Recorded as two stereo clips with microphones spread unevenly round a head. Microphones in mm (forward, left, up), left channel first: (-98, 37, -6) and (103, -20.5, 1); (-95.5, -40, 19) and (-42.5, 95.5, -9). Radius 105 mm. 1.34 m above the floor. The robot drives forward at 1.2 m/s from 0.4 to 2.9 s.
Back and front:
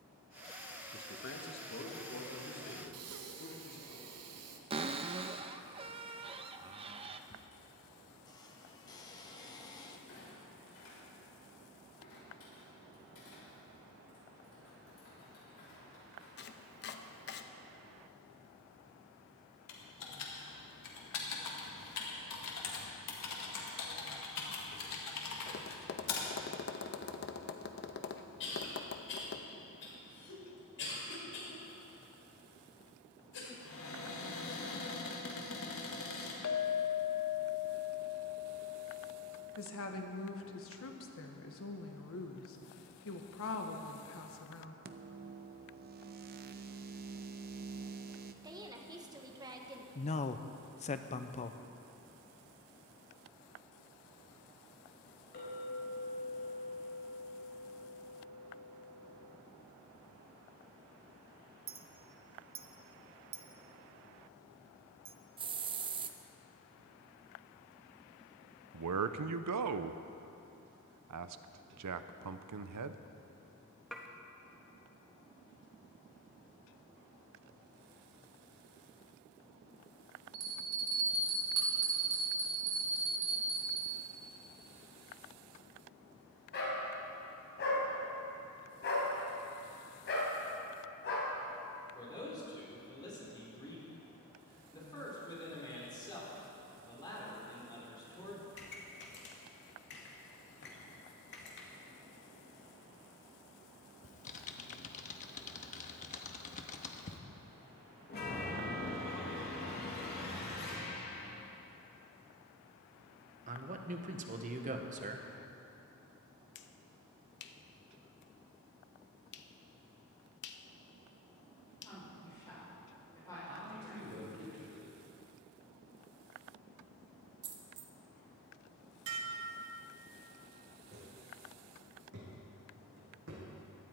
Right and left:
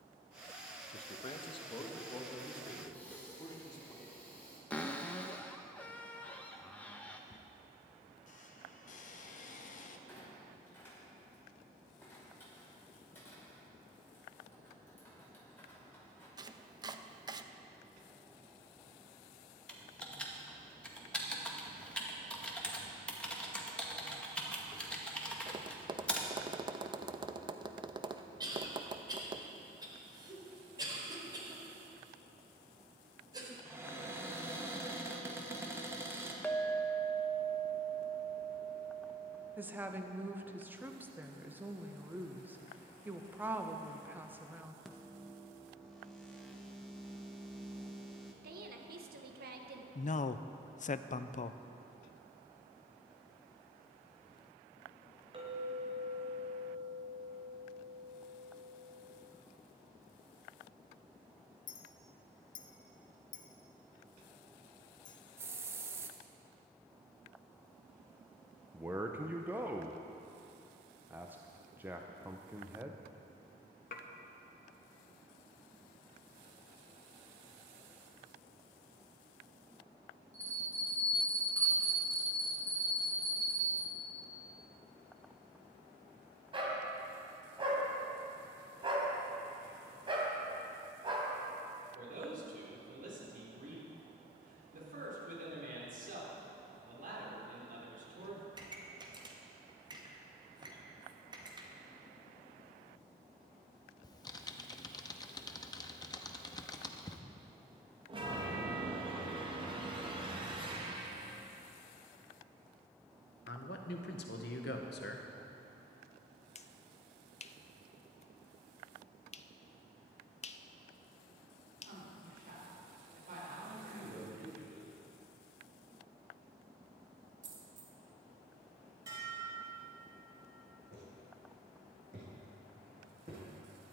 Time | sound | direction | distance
0.9 | a man speaking | 150° right | 0.8 m
2.9 | breathing | 30° right | 1.1 m
4.7 | a cupboard door | 55° right | 0.5 m
7.3 | a squeak | 125° right | 0.9 m
10.1 | a clunk | 175° left | 6 m
16.4 | chopping | 135° left | 0.8 m
19.7 | typing on a keyboard | 165° left | 2 m
25.5 | tapping | 130° left | 0.8 m
28.4 | a cough | 130° left | 5 m
33.6 | a cupboard door | 140° left | 2 m
36.4 | a clink | 175° left | 1.0 m
39.6 | a woman speaking | 145° left | 1.4 m
44.9 | a microwave | 35° right | 0.6 m
48.4 | a woman speaking | 55° left | 1.4 m
50.0 | a man speaking | 145° right | 0.6 m
55.3 | a clink | 120° left | 4 m
61.7 | a clink | 75° right | 0.7 m
65.4 | a hiss | 10° right | 0.6 m
68.7 | a man speaking | 10° right | 0.6 m
73.9 | dishes clattering | 105° right | 1.1 m
80.3 | a bell | 15° right | 3.5 m
86.5 | a dog barking | 125° left | 3.5 m
92.0 | a man speaking | 95° left | 4 m
98.5 | a pop | 125° left | 2 m
104.0 | typing on a keyboard | 150° right | 0.9 m
108.1 | a chime | 120° left | 2.5 m
113.5 | a man speaking | 70° right | 1.0 m
116.5 | a finger snap | 155° right | 0.7 m
121.8 | a woman speaking | 90° left | 5.5 m
123.5 | a man speaking | 25° left | 5 m
127.4 | a dropped coin | 15° left | 1.3 m
129.1 | dishes clattering | 10° right | 1.3 m
130.9 | footsteps | 25° left | 5.5 m